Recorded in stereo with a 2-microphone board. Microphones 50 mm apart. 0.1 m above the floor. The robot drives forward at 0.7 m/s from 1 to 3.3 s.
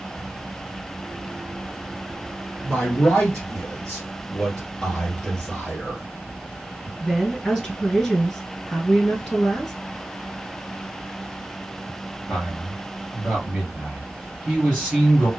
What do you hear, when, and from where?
2.6 s a man speaking: 20° left (ahead or behind), 1.5 m; by 6.9 s 15° left (ahead or behind), 1.6 m
7.0 s a woman speaking: 5° left (ahead or behind), 1.2 m
12.3 s a man speaking: 10° right (ahead or behind), 2.5 m